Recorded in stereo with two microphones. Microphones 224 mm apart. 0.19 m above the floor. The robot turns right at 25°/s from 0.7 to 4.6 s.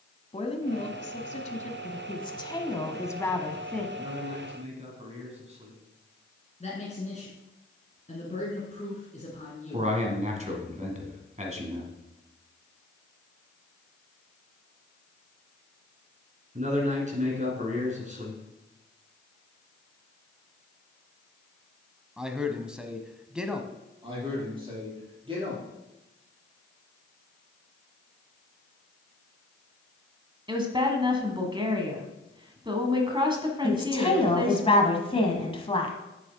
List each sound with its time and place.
0.3 s a woman speaking: 65° left, 1.1 m; by 2.0 s 100° left, 1.1 m
2.1 s a woman speaking: 25° left (ahead or behind), 1.1 m; by 3.9 s 5° left (ahead or behind), 1.1 m
4.0 s a man speaking: 20° right (ahead or behind), 2 m; by 5.8 s 30° right (ahead or behind), 2 m
6.6 s a man speaking: 30° left (ahead or behind), 2 m
9.7 s a man speaking: 35° right (ahead or behind), 1.7 m
16.6 s a man speaking: 35° right (ahead or behind), 2 m
22.2 s a man speaking: 5° right (ahead or behind), 1.0 m
24.0 s a man speaking: 25° right (ahead or behind), 5 m
30.5 s a woman speaking: 20° right (ahead or behind), 1.5 m
33.6 s a woman speaking: 25° left (ahead or behind), 1.3 m